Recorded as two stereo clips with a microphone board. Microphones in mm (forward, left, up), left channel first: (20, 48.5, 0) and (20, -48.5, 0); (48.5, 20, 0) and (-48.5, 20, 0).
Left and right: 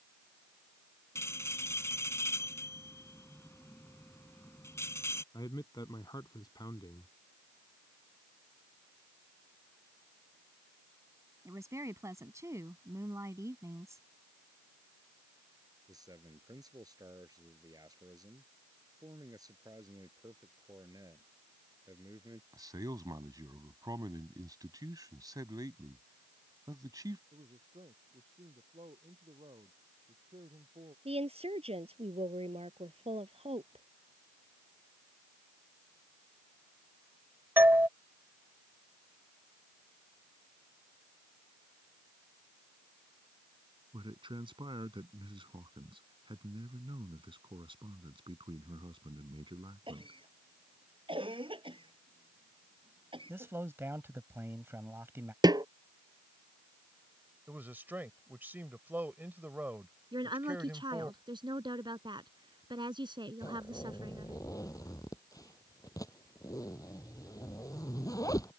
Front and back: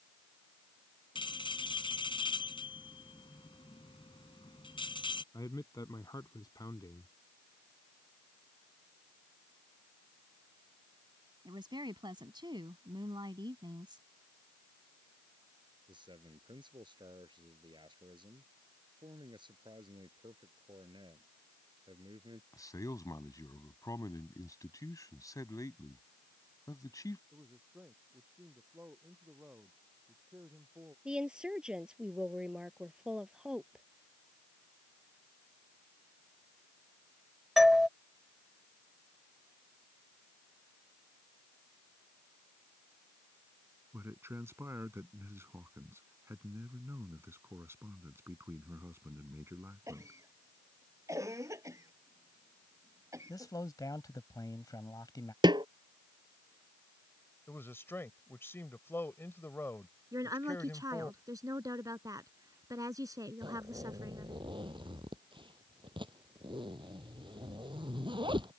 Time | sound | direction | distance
1.1 | a bell | 30° left | ?
5.3 | a man speaking | 45° left | ?
11.4 | a woman speaking | 145° right | ?
15.9 | a man speaking | 140° right | ?
22.5 | a man speaking | 45° right | ?
27.3 | a man speaking | 110° right | ?
31.1 | a woman speaking | 100° right | ?
37.6 | a doorbell | 95° right | ?
43.9 | a man speaking | 115° right | ?
49.9 | a cough | 120° right | ?
53.3 | a man speaking | 35° right | ?
55.4 | a snare drum | 140° right | ?
57.5 | a man speaking | 40° right | ?
60.1 | a woman speaking | 125° right | ?
63.4 | a zipper | 145° left | ?